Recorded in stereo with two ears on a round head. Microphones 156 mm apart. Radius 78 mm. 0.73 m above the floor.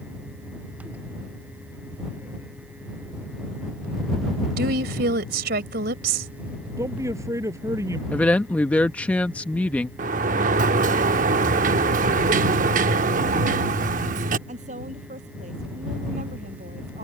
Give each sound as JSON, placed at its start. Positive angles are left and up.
{"t": 4.6, "sound": "a woman speaking", "side_deg": -60}
{"t": 6.8, "sound": "a man speaking", "side_deg": -15}
{"t": 8.1, "sound": "a woman speaking", "side_deg": 10}
{"t": 10.0, "sound": "a sliding door", "side_deg": -45}
{"t": 14.5, "sound": "a woman speaking", "side_deg": -40}